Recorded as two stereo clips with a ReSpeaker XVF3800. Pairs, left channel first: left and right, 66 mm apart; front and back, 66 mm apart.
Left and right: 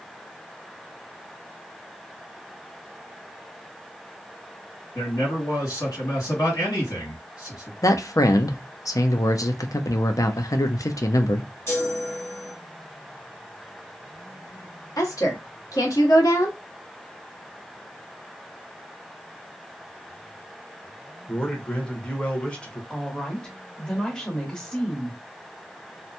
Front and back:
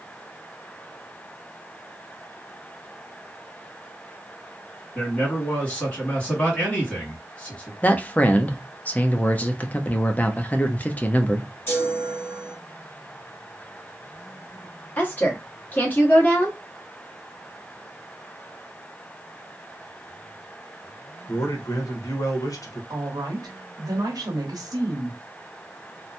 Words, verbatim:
There never was such a mess about anything. That friend, saying the words as if the company were about a hundred and fifty in number. Esther, can't you go down? You ordered granted you well wished to be. All right, then I shall make a scene.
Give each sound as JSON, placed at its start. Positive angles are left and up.
{"t": 5.0, "sound": "a man speaking", "azimuth_deg": 70, "distance_m": 1.8}
{"t": 7.8, "sound": "a man speaking", "azimuth_deg": 60, "distance_m": 0.5}
{"t": 11.7, "sound": "a chime", "azimuth_deg": 45, "distance_m": 1.8}
{"t": 15.0, "sound": "a woman speaking", "azimuth_deg": 60, "distance_m": 1.2}
{"t": 21.3, "sound": "a man speaking", "azimuth_deg": 15, "distance_m": 1.0}
{"t": 22.9, "sound": "a woman speaking", "azimuth_deg": 170, "distance_m": 1.0}